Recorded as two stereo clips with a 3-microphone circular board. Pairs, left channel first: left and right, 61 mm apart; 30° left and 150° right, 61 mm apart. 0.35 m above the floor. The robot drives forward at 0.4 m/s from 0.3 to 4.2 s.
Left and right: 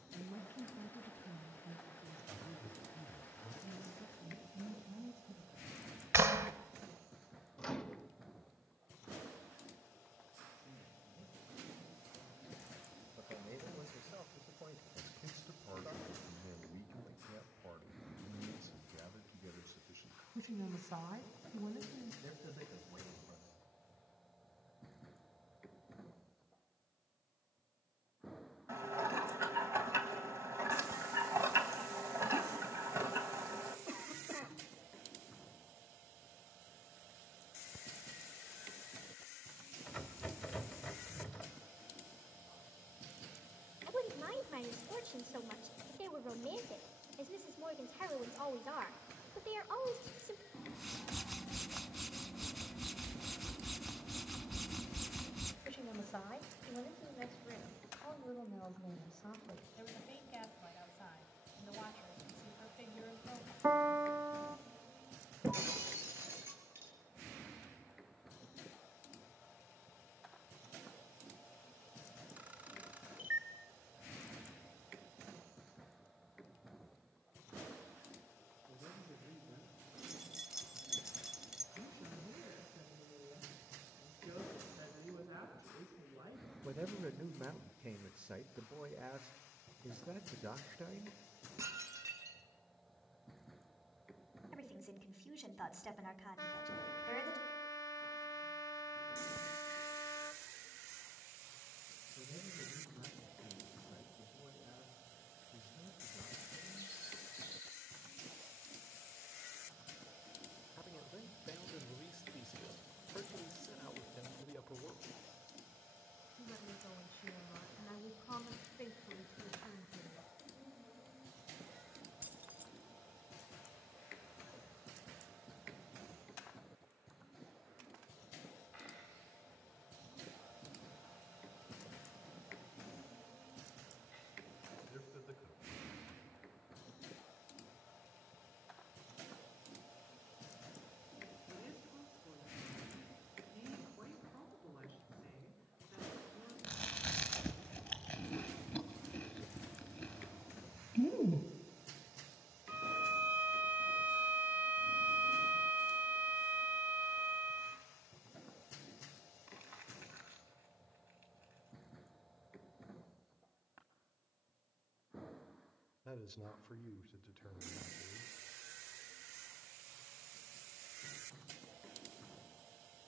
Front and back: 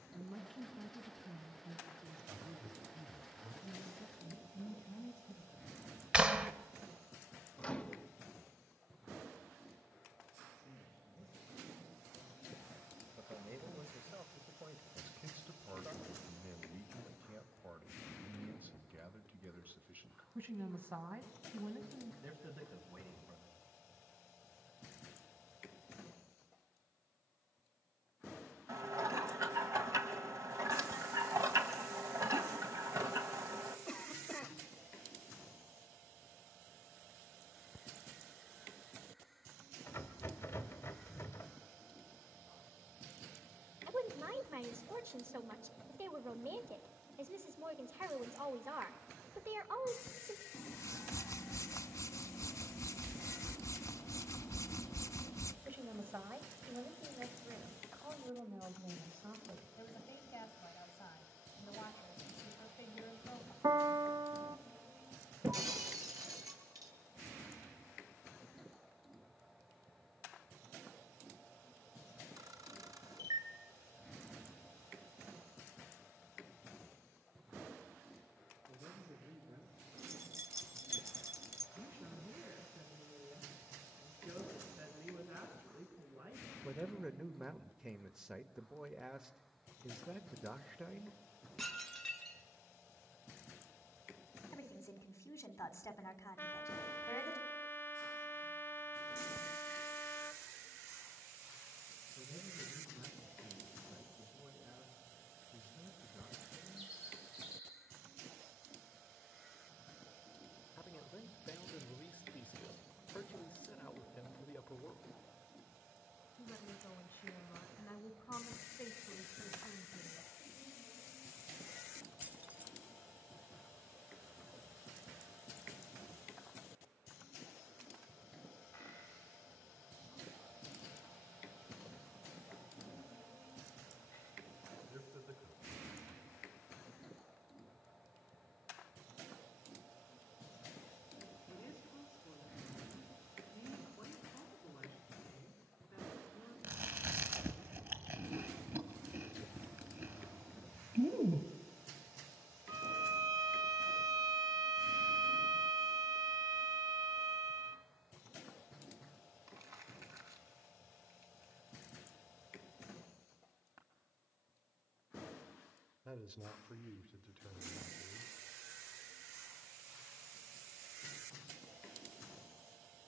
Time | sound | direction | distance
0.1 | a woman speaking | 80° right | 3 m
2.3 | a man speaking | 165° right | 3 m
3.6 | a man speaking | 40° right | 3 m
6.1 | a clap | 80° right | 0.9 m
7.6 | a microwave | 45° left | 0.6 m
10.6 | a man speaking | 50° right | 6.5 m
13.2 | a man speaking | 110° right | 1.4 m
14.9 | a man speaking | 95° right | 1.8 m
20.4 | a woman speaking | 100° right | 2.5 m
22.2 | a man speaking | 100° right | 3 m
28.7 | dishes clattering | 125° right | 1.6 m
33.9 | a cough | 40° right | 1.3 m
39.9 | a rattle | 5° left | 1.8 m
43.9 | a woman speaking | 145° right | 1.4 m
50.5 | a whoosh | straight ahead | 0.8 m
55.6 | a woman speaking | 170° left | 1.7 m
59.8 | a woman speaking | 10° left | 2.5 m
63.6 | a piano | 145° right | 0.6 m
65.4 | breaking glass | 140° right | 4 m
72.4 | a camera shutter | 155° right | 1.2 m
78.7 | a man speaking | 125° right | 7 m
80.0 | keys jangling | 170° right | 1.3 m
81.8 | a woman speaking | 100° right | 5.5 m
86.6 | a man speaking | 85° right | 0.8 m
91.6 | dishes clattering | 55° right | 2 m
94.5 | a woman speaking | straight ahead | 2 m
96.4 | a trumpet | 80° left | 0.7 m
102.2 | a man speaking | 100° right | 4 m
106.8 | a bird | 60° right | 8.5 m
110.8 | a man speaking | 25° left | 0.9 m
116.4 | a woman speaking | 60° left | 1.2 m
122.2 | keys jangling | 115° right | 0.6 m
128.7 | a dropped coin | 20° right | 9.5 m
134.9 | a man speaking | 170° right | 3 m
141.5 | a woman speaking | 20° right | 5 m
146.6 | chewing | 165° left | 1.8 m
152.7 | a violin | 150° right | 1.1 m
159.5 | crumpling | 140° right | 2.5 m
166.1 | a man speaking | 160° left | 0.9 m